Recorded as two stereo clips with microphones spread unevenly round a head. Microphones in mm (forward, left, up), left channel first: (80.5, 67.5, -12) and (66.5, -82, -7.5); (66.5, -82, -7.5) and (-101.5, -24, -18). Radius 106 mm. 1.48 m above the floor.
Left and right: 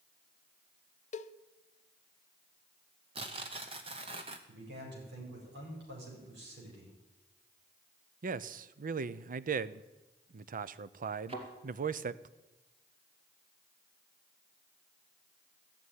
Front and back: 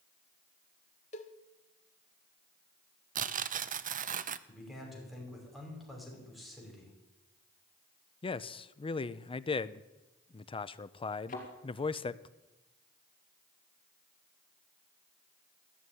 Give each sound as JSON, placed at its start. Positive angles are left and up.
{"t": 1.1, "sound": "a cowbell", "azimuth_deg": 40, "distance_m": 0.6}
{"t": 3.1, "sound": "tearing paper", "azimuth_deg": -160, "distance_m": 0.6}
{"t": 4.5, "sound": "a man speaking", "azimuth_deg": -110, "distance_m": 5.5}
{"t": 8.2, "sound": "a man speaking", "azimuth_deg": -80, "distance_m": 0.6}
{"t": 11.3, "sound": "a thud", "azimuth_deg": -55, "distance_m": 3.0}